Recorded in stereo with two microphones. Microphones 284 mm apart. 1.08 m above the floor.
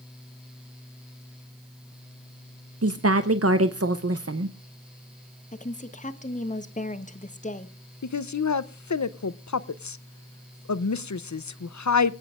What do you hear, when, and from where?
2.8 s a woman speaking: 55° right (ahead or behind), 0.6 m
5.5 s a woman speaking: 25° left (ahead or behind), 0.9 m
8.0 s a woman speaking: 80° left, 0.6 m